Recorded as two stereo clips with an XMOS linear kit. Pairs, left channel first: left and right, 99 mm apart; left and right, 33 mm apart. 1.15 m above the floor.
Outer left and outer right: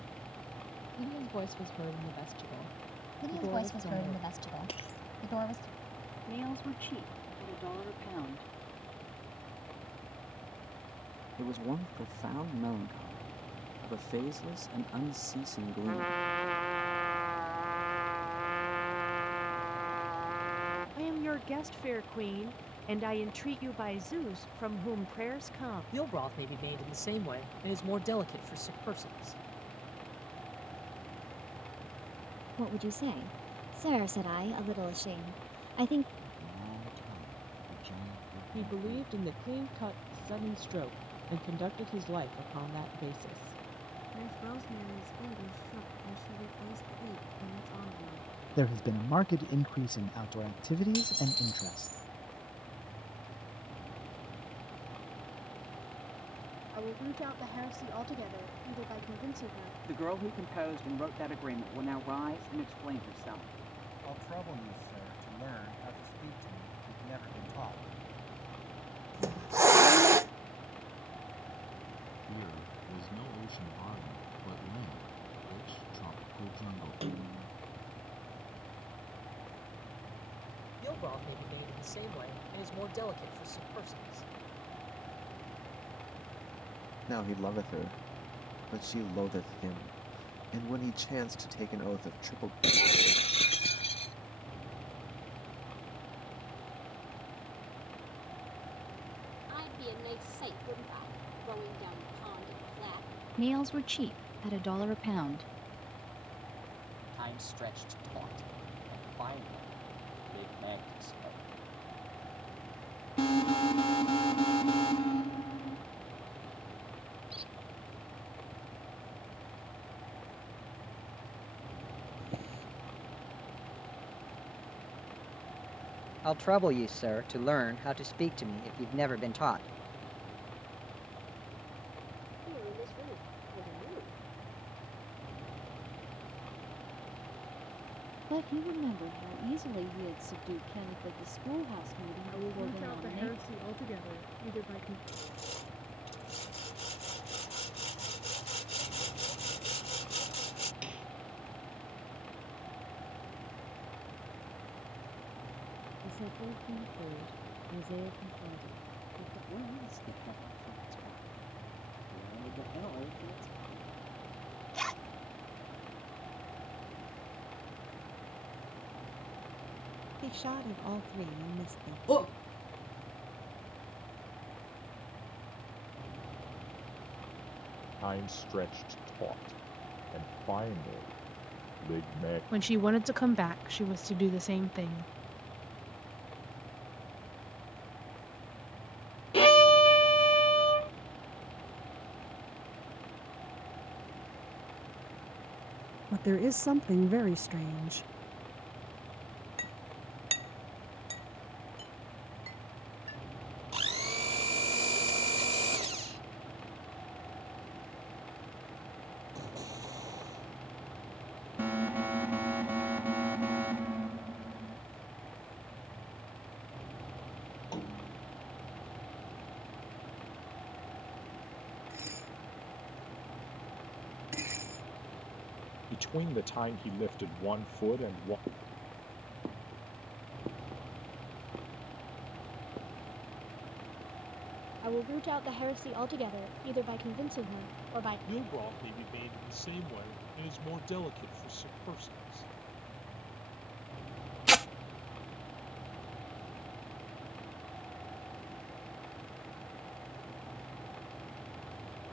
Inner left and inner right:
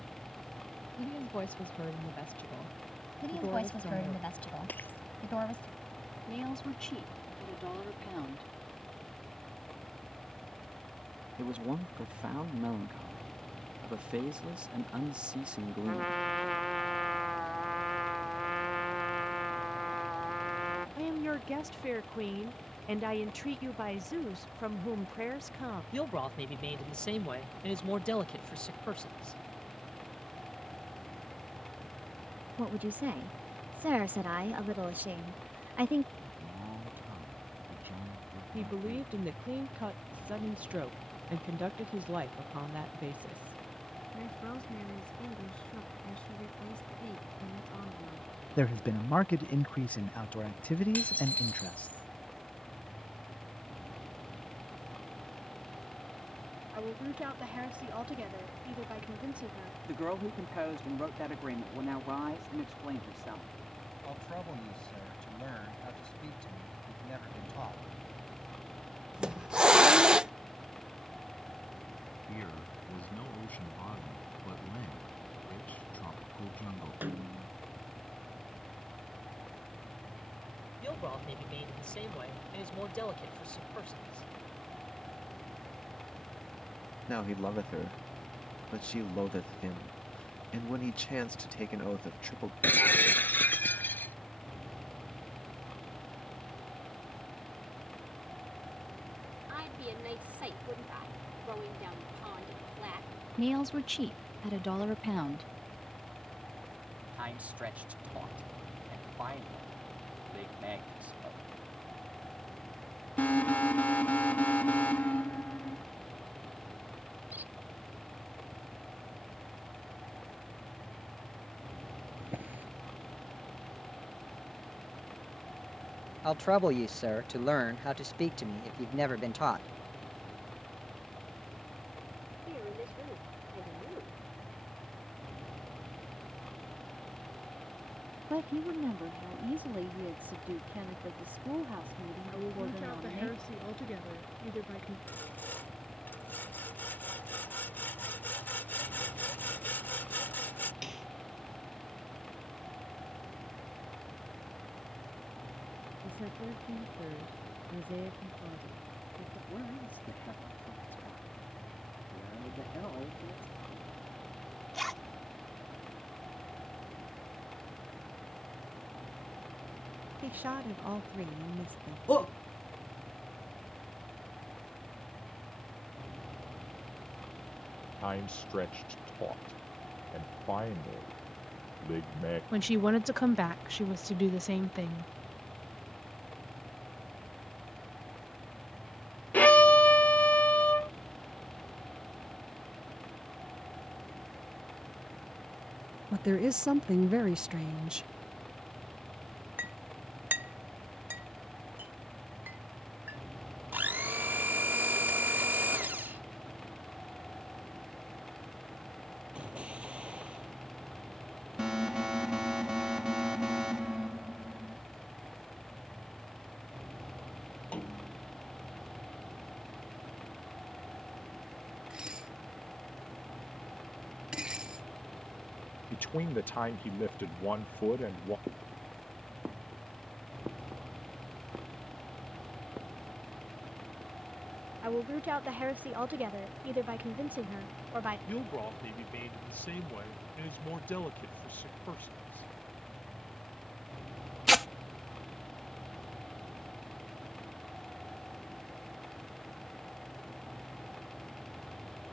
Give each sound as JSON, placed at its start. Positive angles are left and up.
{"t": 1.0, "sound": "a woman speaking", "side_deg": 50}
{"t": 3.2, "sound": "a woman speaking", "side_deg": 40}
{"t": 4.7, "sound": "breaking glass", "side_deg": 70}
{"t": 6.3, "sound": "a woman speaking", "side_deg": 20}
{"t": 11.4, "sound": "a man speaking", "side_deg": -35}
{"t": 15.8, "sound": "a trumpet", "side_deg": 0}
{"t": 21.0, "sound": "a woman speaking", "side_deg": 5}
{"t": 25.9, "sound": "a man speaking", "side_deg": 30}
{"t": 32.6, "sound": "a woman speaking", "side_deg": -65}
{"t": 36.1, "sound": "a man speaking", "side_deg": -85}
{"t": 38.5, "sound": "a woman speaking", "side_deg": -45}
{"t": 44.1, "sound": "a woman speaking", "side_deg": 30}
{"t": 48.6, "sound": "a man speaking", "side_deg": 45}
{"t": 50.9, "sound": "dishes clattering", "side_deg": 55}
{"t": 56.7, "sound": "a woman speaking", "side_deg": -40}
{"t": 59.9, "sound": "a woman speaking", "side_deg": -10}
{"t": 64.0, "sound": "a man speaking", "side_deg": 25}
{"t": 69.1, "sound": "a hiss", "side_deg": -25}
{"t": 72.3, "sound": "a man speaking", "side_deg": 50}
{"t": 77.0, "sound": "a snare drum", "side_deg": -75}
{"t": 80.8, "sound": "a man speaking", "side_deg": 35}
{"t": 87.1, "sound": "a man speaking", "side_deg": 40}
{"t": 92.6, "sound": "breaking glass", "side_deg": 75}
{"t": 99.5, "sound": "a woman speaking", "side_deg": -50}
{"t": 103.4, "sound": "a woman speaking", "side_deg": 5}
{"t": 107.1, "sound": "a man speaking", "side_deg": -50}
{"t": 113.2, "sound": "an alarm", "side_deg": 60}
{"t": 117.3, "sound": "a squeak", "side_deg": -65}
{"t": 122.2, "sound": "a drawer", "side_deg": -70}
{"t": 126.2, "sound": "a man speaking", "side_deg": 10}
{"t": 132.5, "sound": "a woman speaking", "side_deg": -40}
{"t": 138.3, "sound": "a woman speaking", "side_deg": -80}
{"t": 142.3, "sound": "a woman speaking", "side_deg": 25}
{"t": 145.1, "sound": "sawing", "side_deg": 90}
{"t": 150.8, "sound": "a snare drum", "side_deg": -10}
{"t": 156.0, "sound": "a woman speaking", "side_deg": -60}
{"t": 159.5, "sound": "a man speaking", "side_deg": 80}
{"t": 164.7, "sound": "a zipper", "side_deg": 5}
{"t": 170.2, "sound": "a woman speaking", "side_deg": -65}
{"t": 172.1, "sound": "a shout", "side_deg": 55}
{"t": 178.0, "sound": "a man speaking", "side_deg": 40}
{"t": 182.5, "sound": "a woman speaking", "side_deg": 0}
{"t": 189.3, "sound": "a violin", "side_deg": 65}
{"t": 196.1, "sound": "a woman speaking", "side_deg": -25}
{"t": 199.6, "sound": "a clink", "side_deg": -80}
{"t": 203.7, "sound": "a blender", "side_deg": -80}
{"t": 209.3, "sound": "an explosion", "side_deg": -35}
{"t": 211.6, "sound": "an alarm", "side_deg": -20}
{"t": 217.7, "sound": "a snare drum", "side_deg": 40}
{"t": 221.9, "sound": "dishes clattering", "side_deg": -25}
{"t": 225.9, "sound": "a man speaking", "side_deg": 70}
{"t": 228.5, "sound": "footsteps", "side_deg": -50}
{"t": 234.8, "sound": "a woman speaking", "side_deg": -60}
{"t": 238.3, "sound": "a man speaking", "side_deg": 65}
{"t": 244.5, "sound": "tearing paper", "side_deg": 0}